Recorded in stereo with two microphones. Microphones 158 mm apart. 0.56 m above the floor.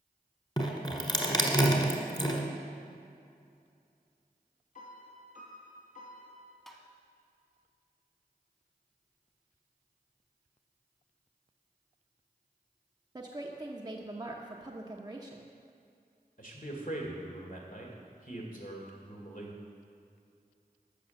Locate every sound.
0.6 s dripping: 30° left (ahead or behind), 1.6 m
4.8 s a piano: 55° left (ahead or behind), 1.9 m
6.7 s tapping: centre (ahead or behind), 1.2 m
13.2 s a woman speaking: 25° right (ahead or behind), 0.8 m
16.4 s a man speaking: 60° left (ahead or behind), 2 m